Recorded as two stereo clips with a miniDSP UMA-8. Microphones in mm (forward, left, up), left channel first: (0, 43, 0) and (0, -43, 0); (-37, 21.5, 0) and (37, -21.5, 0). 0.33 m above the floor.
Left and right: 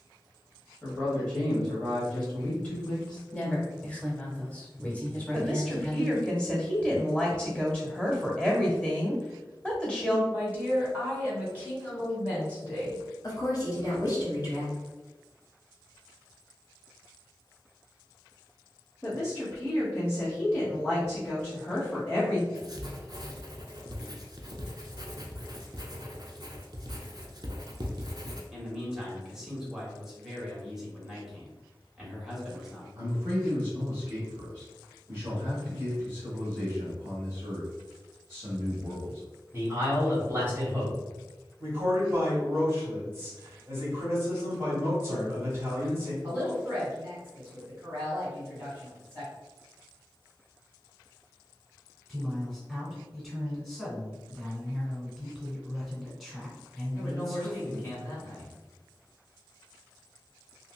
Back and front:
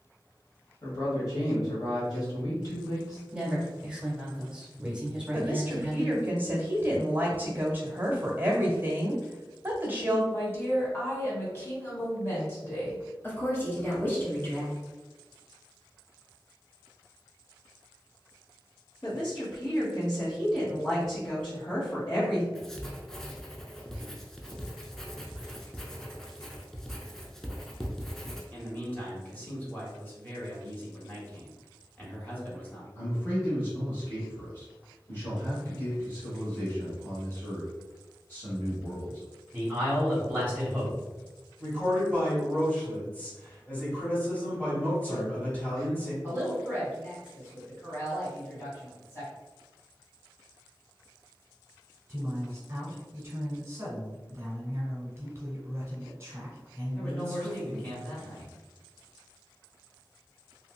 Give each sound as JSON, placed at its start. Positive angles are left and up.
{"t": 0.8, "sound": "a man speaking", "azimuth_deg": 165, "distance_m": 1.4}
{"t": 3.3, "sound": "a woman speaking", "azimuth_deg": 35, "distance_m": 1.0}
{"t": 5.3, "sound": "a woman speaking", "azimuth_deg": 20, "distance_m": 1.0}
{"t": 10.3, "sound": "a woman speaking", "azimuth_deg": -155, "distance_m": 2.0}
{"t": 13.2, "sound": "a woman speaking", "azimuth_deg": 100, "distance_m": 1.8}
{"t": 19.0, "sound": "a woman speaking", "azimuth_deg": 160, "distance_m": 1.6}
{"t": 22.6, "sound": "writing", "azimuth_deg": -125, "distance_m": 0.5}
{"t": 28.5, "sound": "a man speaking", "azimuth_deg": -165, "distance_m": 1.1}
{"t": 33.0, "sound": "a man speaking", "azimuth_deg": -155, "distance_m": 1.4}
{"t": 39.5, "sound": "a man speaking", "azimuth_deg": -140, "distance_m": 1.9}
{"t": 41.6, "sound": "a man speaking", "azimuth_deg": -140, "distance_m": 1.8}
{"t": 46.2, "sound": "a woman speaking", "azimuth_deg": -155, "distance_m": 1.9}
{"t": 52.1, "sound": "a man speaking", "azimuth_deg": 5, "distance_m": 1.3}
{"t": 57.0, "sound": "a man speaking", "azimuth_deg": 120, "distance_m": 1.1}